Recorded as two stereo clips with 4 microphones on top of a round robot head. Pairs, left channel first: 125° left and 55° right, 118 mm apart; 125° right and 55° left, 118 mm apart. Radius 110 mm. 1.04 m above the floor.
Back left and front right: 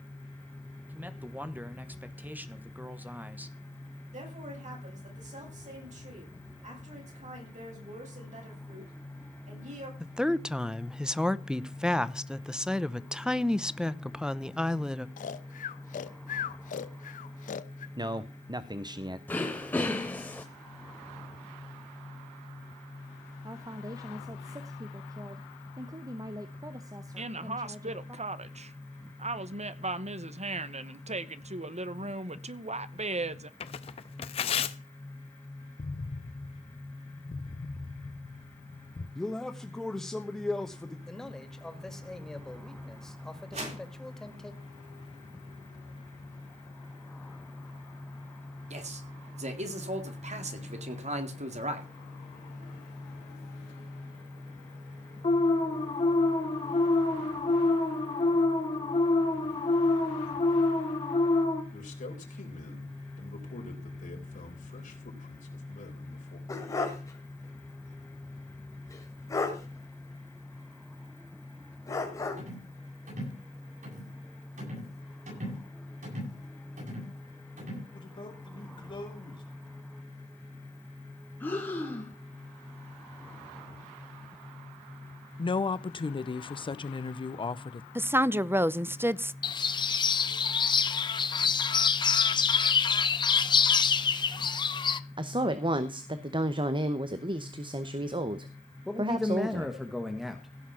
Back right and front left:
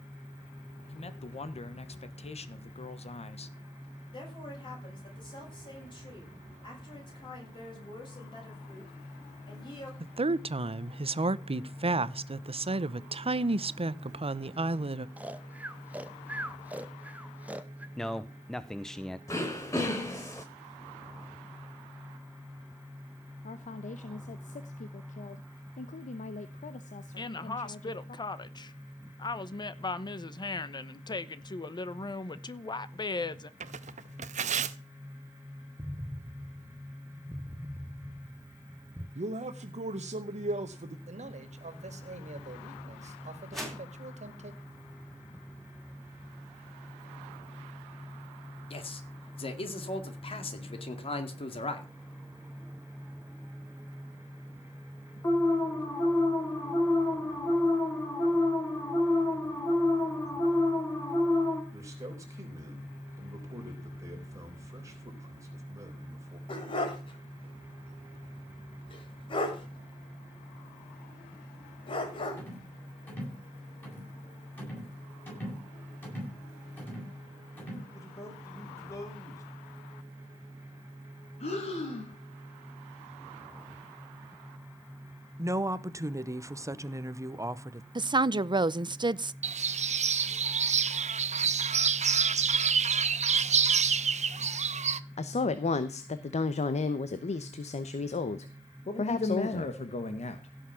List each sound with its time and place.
0.9 s a man speaking: 130° right, 1.4 m
4.1 s a woman speaking: 75° right, 7.5 m
10.0 s a woman speaking: 25° left, 0.7 m
15.2 s snoring: 135° left, 0.5 m
18.0 s a man speaking: 40° right, 0.9 m
19.3 s throat clearing: 170° right, 0.8 m
23.4 s a woman speaking: 115° right, 0.9 m
27.2 s a woman speaking: 70° right, 1.0 m
33.6 s tearing paper: 85° left, 0.5 m
35.8 s an explosion: 125° left, 1.0 m
39.1 s a man speaking: 35° left, 1.0 m
41.1 s a man speaking: 40° left, 2.0 m
43.5 s a whoosh: 35° right, 4 m
48.7 s a man speaking: 80° right, 2.5 m
55.2 s an alarm: 170° left, 1.9 m
61.7 s a man speaking: 120° left, 4 m
66.5 s a dog barking: 170° right, 2 m
72.4 s a rattle: 50° right, 9.5 m
77.9 s a man speaking: 175° left, 5 m
81.4 s breathing: 160° right, 2.5 m
85.4 s a woman speaking: 110° left, 0.9 m
88.0 s a woman speaking: 15° left, 0.7 m
89.4 s a bird: 75° left, 0.7 m
95.2 s a woman speaking: 100° right, 0.9 m
98.9 s a man speaking: 145° right, 1.5 m